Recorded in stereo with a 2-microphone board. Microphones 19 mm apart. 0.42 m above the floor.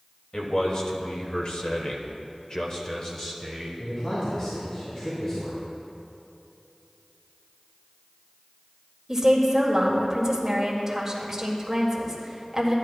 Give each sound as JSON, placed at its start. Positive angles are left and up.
{"t": 0.3, "sound": "a man speaking", "side_deg": 45, "distance_m": 1.8}
{"t": 3.8, "sound": "a man speaking", "side_deg": 40, "distance_m": 3.0}
{"t": 9.1, "sound": "a woman speaking", "side_deg": -25, "distance_m": 1.9}